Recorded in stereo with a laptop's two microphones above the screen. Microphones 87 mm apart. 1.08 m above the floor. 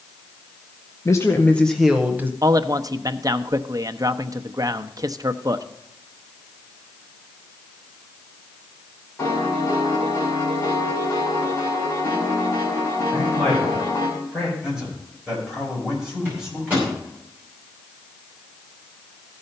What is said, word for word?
Mister and Missus Hill des- All at once he bent down quickly and, dropping to the ground, kissed her foot. Frank Michael. Frank Vincent. That prowler went through the smoking room.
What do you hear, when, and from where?
1.1 s a woman speaking: 35° left (ahead or behind), 0.8 m; by 2.3 s 25° right (ahead or behind), 0.8 m
2.4 s a man speaking: 45° right (ahead or behind), 0.7 m
9.2 s a piano: 25° left (ahead or behind), 5 m
13.1 s a man speaking: 10° left (ahead or behind), 4.5 m
14.6 s a man speaking: 5° right (ahead or behind), 5 m
16.2 s a microwave: 20° right (ahead or behind), 5.5 m